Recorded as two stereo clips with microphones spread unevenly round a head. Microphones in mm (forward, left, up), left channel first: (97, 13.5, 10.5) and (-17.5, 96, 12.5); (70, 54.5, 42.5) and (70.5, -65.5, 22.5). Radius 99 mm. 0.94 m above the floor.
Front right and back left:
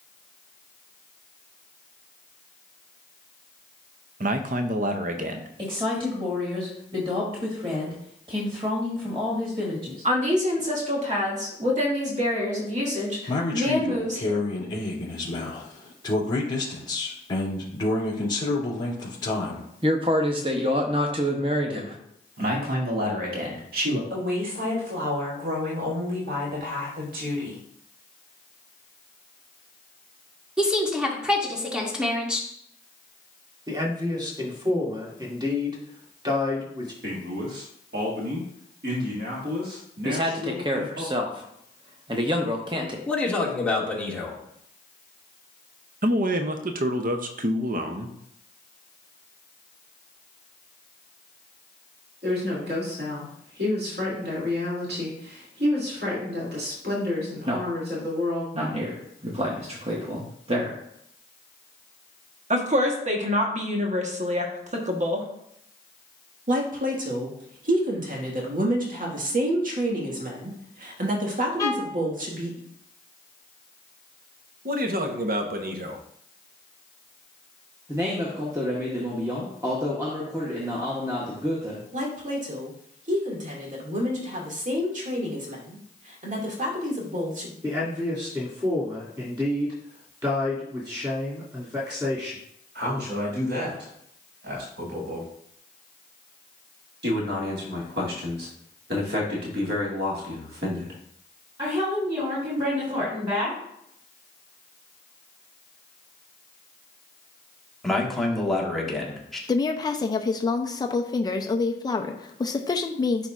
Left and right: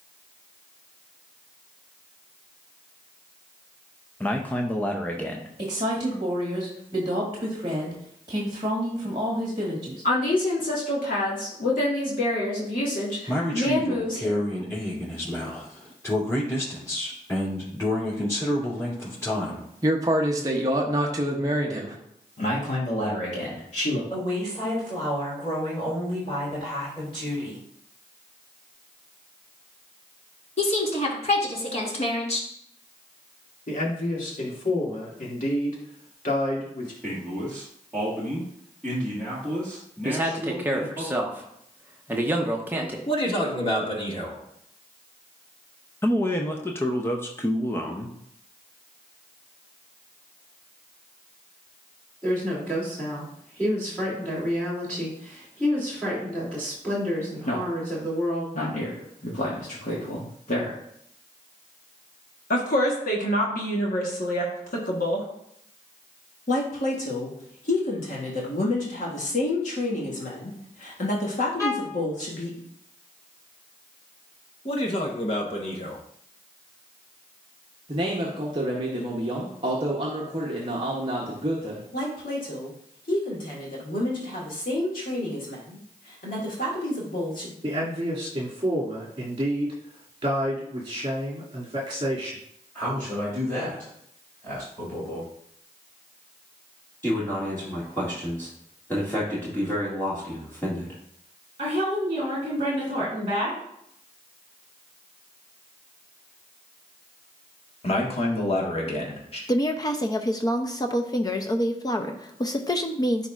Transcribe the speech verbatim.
When I climbed the ladder again, excited warriors, bedaubed with red, came thronging from all his villages. On these ancestral paths, within these barriers of usage, my retriever will carry an egg in his mouth to a great distance, and during a considerable length of time. Your part is that you ought not to have married him. When I climbed the ladder again, Sheila, a wayside flower growing only by the path of duty. He seems to have prejudice against marriage. The envious informer, indeed, died with Saint Louis, Albany, Indianapolis. She's had to take care of herself, and a young girl can't take. What are you talking about, Benito? Come away and let the turtle doves cool down. There's no ghost now. He was frightened at reality. He was frightened at the splendors and no. horrors of the world. Not here, replied Mister Claypool. There. Of course, they cannot be universally applicable. Like Plato, he contended that women should have the same training as men, and that the faculties of both should be... What are you talking about, Benito? The name of Comte Remy de Montbillon, although unrecorded in the Almanach of Goethe. Like Plato, he contended that women should have the same training as men, and that the faculties of both should... The envious informer, indeed, died with shame and vexation. How shall I do that? Asked Bobobo. She would not answer my questions, and affected to be very lofty and offended. Are Helen York and Brenda Thornton back? When I climbed the ladder again, the mere passing of his long supple fingers over a flower was sufficient means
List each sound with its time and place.
4.2 s a man speaking: 175° left, 0.6 m
5.6 s a woman speaking: 150° right, 2.0 m
10.1 s a woman speaking: 110° left, 2 m
13.3 s a man speaking: 25° left, 3 m
19.8 s a man speaking: 150° right, 0.7 m
22.4 s a man speaking: 135° left, 2 m
24.1 s a woman speaking: 160° left, 4 m
30.6 s a woman speaking: 60° left, 2 m
33.7 s a man speaking: 85° left, 2.5 m
37.0 s a man speaking: 175° left, 1.6 m
40.0 s a man speaking: 155° right, 0.8 m
43.1 s a man speaking: 45° left, 2.5 m
46.0 s a man speaking: 170° left, 0.6 m
52.2 s a woman speaking: 175° left, 2.5 m
57.5 s a man speaking: 105° left, 1.5 m
62.5 s a woman speaking: 105° left, 1.4 m
66.5 s a woman speaking: 125° left, 1.7 m
71.6 s a violin: 30° left, 3.5 m
74.7 s a man speaking: 140° left, 1.0 m
77.9 s a man speaking: 140° right, 0.8 m
81.9 s a woman speaking: 110° left, 2 m
87.6 s a man speaking: 145° right, 2.5 m
92.8 s a man speaking: 170° left, 4 m
97.0 s a man speaking: 170° left, 2 m
101.6 s a woman speaking: 150° right, 3 m
107.8 s a man speaking: 55° left, 1.6 m
109.5 s a woman speaking: 25° left, 0.7 m